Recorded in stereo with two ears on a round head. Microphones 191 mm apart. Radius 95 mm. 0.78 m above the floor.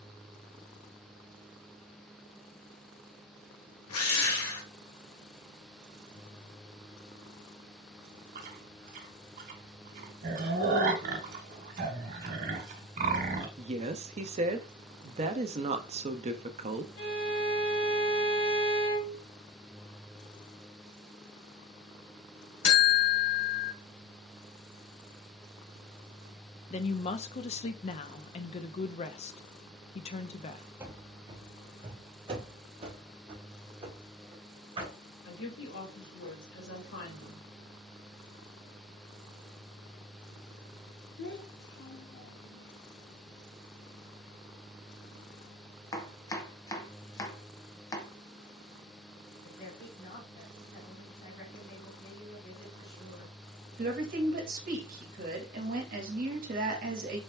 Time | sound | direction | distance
3.9 | a drill | 85° left | 1.5 m
8.3 | chewing | 45° right (ahead or behind) | 1.4 m
13.6 | a woman speaking | 35° right (ahead or behind) | 0.6 m
17.0 | a violin | 50° left (ahead or behind) | 1.6 m
22.6 | a buzzer | 75° left (ahead or behind) | 3 m
26.7 | a woman speaking | 30° left (ahead or behind) | 0.5 m
30.8 | running footsteps | 10° right (ahead or behind) | 0.8 m
35.2 | a woman speaking | 65° left (ahead or behind) | 3 m
41.2 | a child speaking | 55° left (ahead or behind) | 1.3 m
45.9 | chopping | 15° left (ahead or behind) | 0.7 m
49.4 | a woman speaking | 55° left (ahead or behind) | 3.5 m
53.8 | a woman speaking | 45° right (ahead or behind) | 1.5 m